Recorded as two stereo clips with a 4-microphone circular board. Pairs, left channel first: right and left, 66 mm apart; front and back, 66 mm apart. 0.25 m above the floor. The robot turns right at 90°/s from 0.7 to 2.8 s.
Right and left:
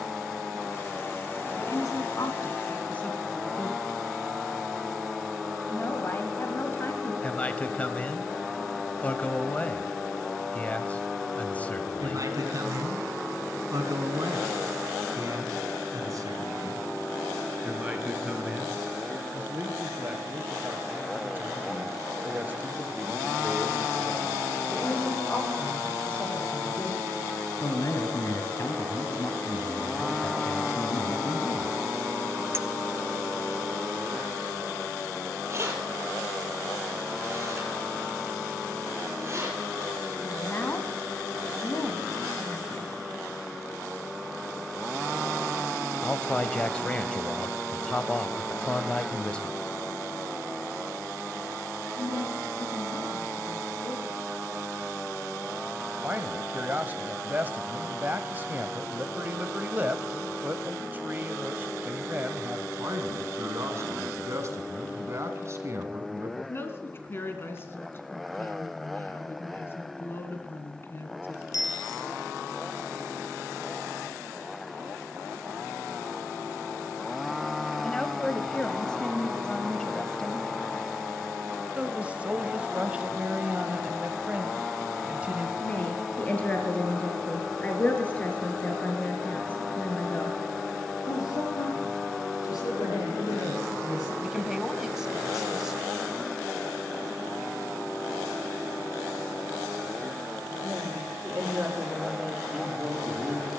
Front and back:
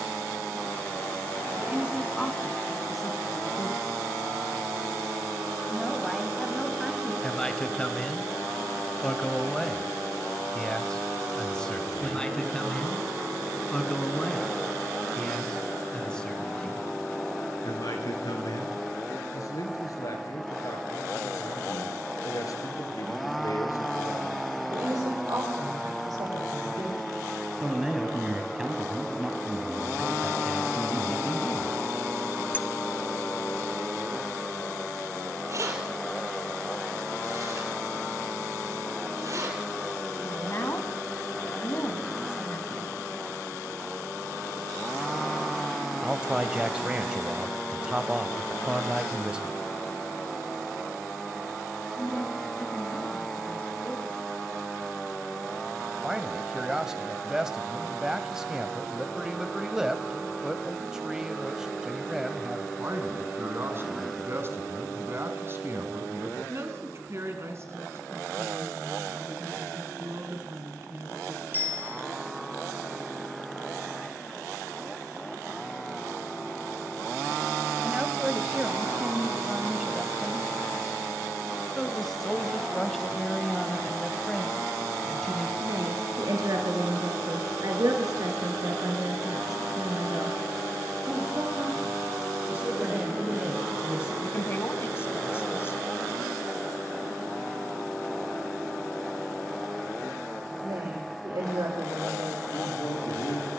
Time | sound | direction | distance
1.6 | a woman speaking | 135° right | 3 m
5.7 | a woman speaking | 90° right | 1.8 m
7.2 | a man speaking | 60° right | 1.0 m
12.0 | a man speaking | 75° left | 3 m
17.6 | a man speaking | 20° left | 4 m
19.3 | a man speaking | 30° left | 4 m
24.7 | a woman speaking | 160° right | 10 m
27.6 | a man speaking | 100° right | 1.7 m
32.5 | a clink | 50° left | 1.0 m
35.5 | keys jangling | 145° left | 5.5 m
40.2 | a woman speaking | 40° right | 2.5 m
46.0 | a man speaking | 130° right | 0.9 m
52.0 | a woman speaking | 70° right | 3.5 m
56.0 | a man speaking | 105° left | 1.0 m
62.8 | a man speaking | 135° left | 2.5 m
66.5 | a woman speaking | 140° right | 2.5 m
71.5 | a bicycle bell | 120° right | 3.5 m
77.8 | a woman speaking | 145° right | 1.2 m
81.8 | a woman speaking | 75° left | 1.5 m
85.6 | a woman speaking | 155° right | 3.5 m
91.0 | a man speaking | 115° right | 9.5 m
94.2 | a woman speaking | 15° left | 1.2 m
100.6 | a woman speaking | 165° left | 9 m
102.5 | a man speaking | 15° left | 7.5 m